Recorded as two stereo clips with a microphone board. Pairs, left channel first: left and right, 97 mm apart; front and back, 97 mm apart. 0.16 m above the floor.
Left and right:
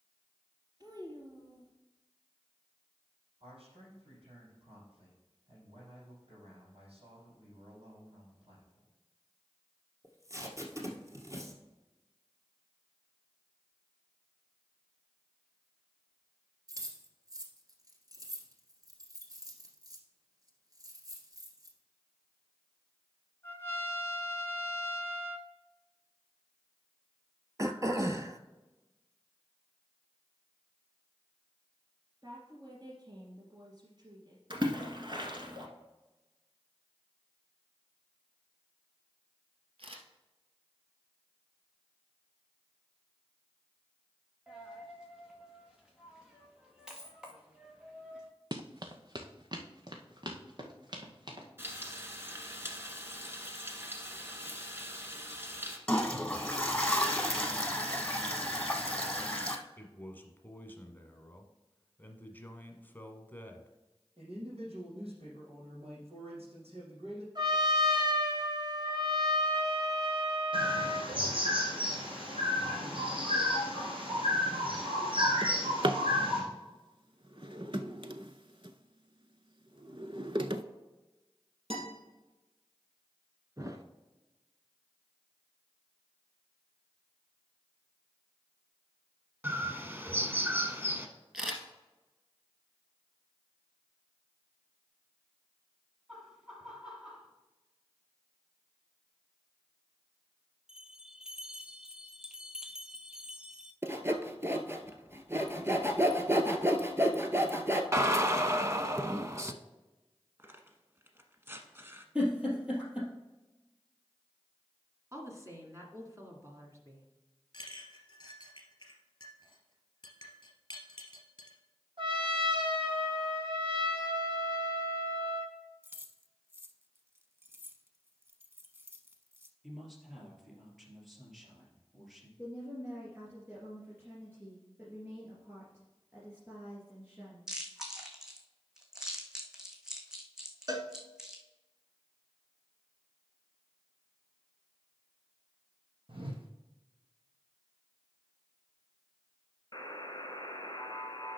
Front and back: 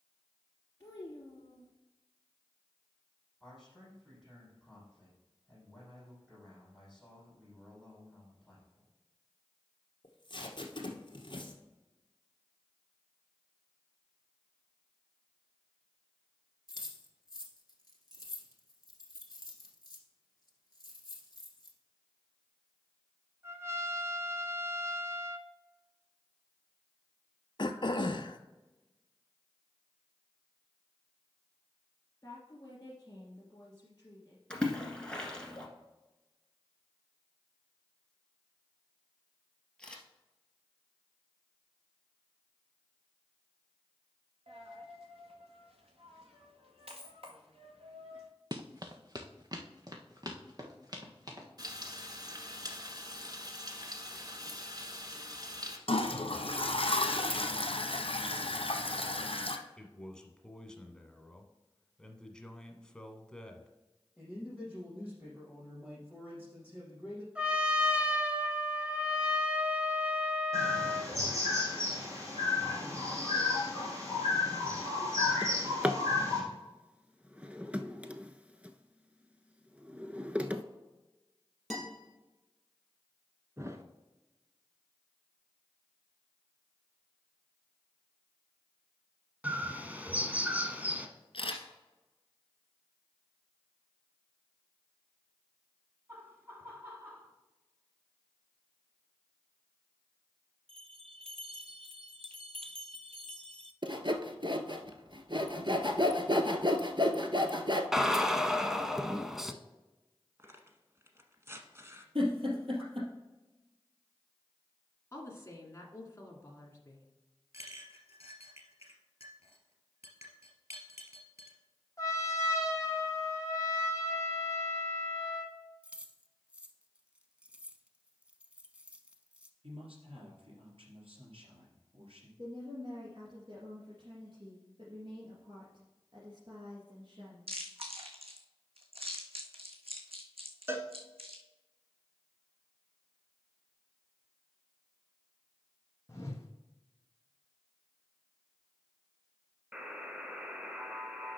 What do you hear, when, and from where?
0.8 s a child speaking: 55° right, 2.5 m
3.4 s a man speaking: 95° right, 5 m
10.0 s tape being pulled: 35° right, 1.7 m
16.7 s keys jangling: 45° right, 1.9 m
23.4 s a trumpet: 135° left, 0.8 m
27.6 s throat clearing: 35° right, 0.7 m
32.2 s a woman speaking: 60° right, 2.5 m
34.5 s a splash: 80° right, 1.5 m
39.8 s a camera shutter: 80° right, 1.6 m
44.5 s a dropped coin: 170° right, 2 m
48.5 s running footsteps: 135° right, 1.0 m; by 51.5 s 130° right, 2.5 m
51.6 s frying: 150° right, 1.2 m
55.9 s a toilet flushing: 10° left, 1.1 m
59.8 s a man speaking: 70° left, 1.1 m
64.2 s a man speaking: 95° right, 4 m
67.3 s a trumpet: 105° right, 1.0 m
70.5 s a bird: 120° right, 4 m
75.4 s a drawer: 105° right, 0.5 m
81.7 s a guitar: 95° right, 3.5 m
83.6 s a thud: 130° right, 0.7 m
89.4 s a bird: 130° right, 1.0 m
91.3 s a camera shutter: 5° right, 2 m
96.1 s laughter: 160° right, 1.7 m
100.7 s a bell: 175° right, 0.6 m
103.8 s sawing: 150° right, 0.8 m
107.9 s a drill: 95° right, 0.6 m
110.4 s tearing paper: 140° right, 1.0 m
112.2 s a giggle: 170° right, 2.5 m
115.1 s a woman speaking: 45° right, 1.7 m
117.5 s a clink: 130° left, 1.8 m
122.0 s a trumpet: 55° right, 1.6 m
125.8 s keys jangling: 120° right, 0.8 m
129.6 s a man speaking: straight behind, 3 m
132.4 s a woman speaking: 155° right, 3 m
137.5 s chewing: 175° right, 1.6 m
140.7 s a cowbell: 125° right, 1.0 m
146.1 s a whoosh: 60° right, 1.2 m
149.7 s a buzzer: 115° left, 1.2 m